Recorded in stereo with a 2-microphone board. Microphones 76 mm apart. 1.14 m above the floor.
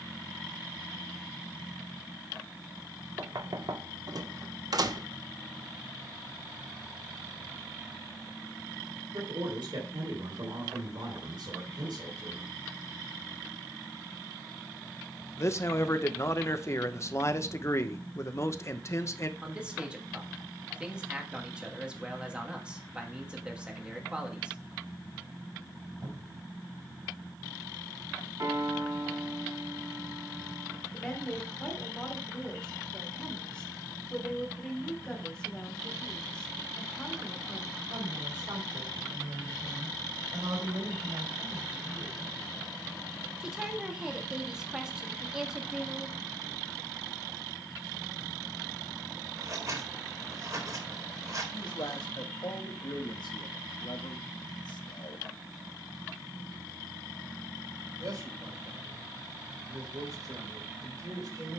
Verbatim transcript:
Quick orders get anyone from offering violence or insult to them. This, however, did not interfere in the slightest degree with the most intense in On this stage of thought, things act on each other as well as on us by means of their secondary qualities. The men made quite a lot of noise with their hammers, for they were putting new gunners around the ears. A pounding upon thunder softly in the undertone, and all the women came out coming to hear. She turned her head at Davy's question and answered dreamily, These lads had all the brilliancy of a clever pastel artist. Yes, replied Diamond, and his voice trembled, and tears came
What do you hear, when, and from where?
3.2 s knocking: 55° right (ahead or behind), 0.8 m
9.1 s a man speaking: 80° right, 3 m
15.4 s a man speaking: 40° left (ahead or behind), 0.9 m
19.4 s a man speaking: 15° right (ahead or behind), 2.5 m
26.0 s a cupboard door: 60° right (ahead or behind), 3 m
28.4 s a piano: 50° right (ahead or behind), 4 m
30.9 s a woman speaking: 15° left (ahead or behind), 3 m
37.9 s a woman speaking: 80° right, 5 m
43.4 s a woman speaking: 10° right (ahead or behind), 1.7 m
49.4 s scissors: 50° right (ahead or behind), 5 m
51.5 s a man speaking: 75° left (ahead or behind), 1.6 m
58.0 s a man speaking: 50° right (ahead or behind), 4.5 m